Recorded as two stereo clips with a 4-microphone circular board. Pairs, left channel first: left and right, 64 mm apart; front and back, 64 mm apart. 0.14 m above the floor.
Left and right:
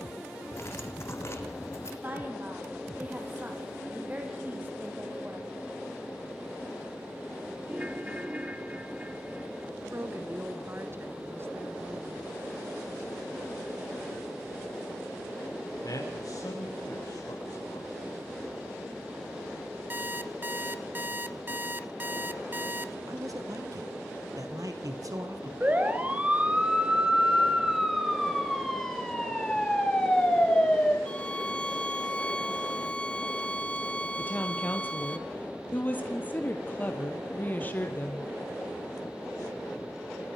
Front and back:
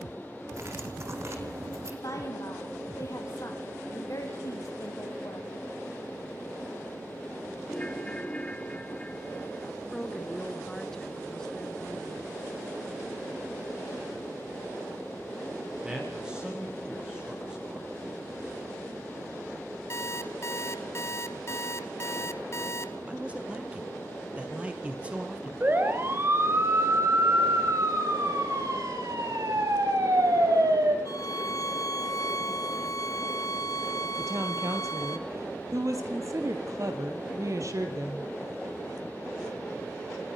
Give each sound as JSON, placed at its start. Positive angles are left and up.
{"t": 0.5, "sound": "cutlery clinking", "azimuth_deg": 135, "distance_m": 3.5}
{"t": 2.0, "sound": "a woman speaking", "azimuth_deg": -30, "distance_m": 5.0}
{"t": 7.7, "sound": "a ringtone", "azimuth_deg": -50, "distance_m": 0.7}
{"t": 9.9, "sound": "a woman speaking", "azimuth_deg": -75, "distance_m": 1.7}
{"t": 15.8, "sound": "a man speaking", "azimuth_deg": 105, "distance_m": 9.0}
{"t": 19.9, "sound": "an alarm clock", "azimuth_deg": -35, "distance_m": 1.1}
{"t": 23.0, "sound": "a man speaking", "azimuth_deg": -110, "distance_m": 4.0}
{"t": 25.6, "sound": "a siren", "azimuth_deg": -140, "distance_m": 2.5}
{"t": 31.1, "sound": "a violin", "azimuth_deg": 20, "distance_m": 2.0}
{"t": 34.2, "sound": "a woman speaking", "azimuth_deg": 150, "distance_m": 4.0}